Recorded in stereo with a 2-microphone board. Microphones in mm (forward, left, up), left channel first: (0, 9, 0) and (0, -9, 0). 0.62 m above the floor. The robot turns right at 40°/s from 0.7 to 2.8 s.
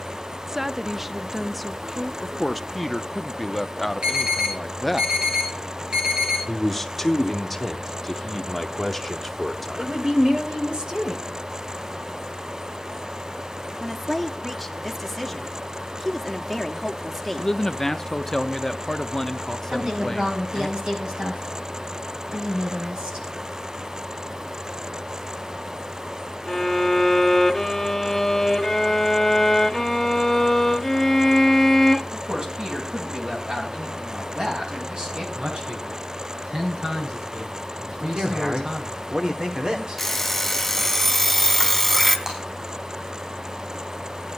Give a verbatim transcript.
Sad that he should have done so quickly. Of course, Peter couldn't be left out of anything like that. He was too intent to heed my questions for a time. It would be merely a mistake. When a slave reached this decision, he was in a very hopeful state. He lived in a vast hotel near that part of London called Seventh Way. Something went wrong with the unstable stuff. And you know the rest. Of course, Peter couldn't be left out of anything like that. And he escaped much bigger. Ten times as big. Dear Harry, what do you think of this?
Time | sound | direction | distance
0.5 | a woman speaking | 20° right (ahead or behind) | 0.7 m
2.2 | a man speaking | 10° right (ahead or behind) | 0.6 m
4.0 | an alarm | 70° right (ahead or behind) | 7 m
6.5 | a man speaking | centre (ahead or behind) | 1.2 m
9.8 | a woman speaking | 55° right (ahead or behind) | 2.5 m
13.8 | a woman speaking | centre (ahead or behind) | 1.2 m
17.4 | a man speaking | 20° left (ahead or behind) | 0.7 m
19.7 | a woman speaking | 70° right (ahead or behind) | 5.5 m
26.5 | a violin | 10° left (ahead or behind) | 0.9 m
32.1 | a man speaking | 60° right (ahead or behind) | 4.5 m
35.4 | a man speaking | 75° right (ahead or behind) | 6 m
38.0 | a man speaking | 45° right (ahead or behind) | 2 m
40.0 | an alarm clock | 5° left (ahead or behind) | 1.5 m
42.3 | breaking glass | 40° right (ahead or behind) | 8 m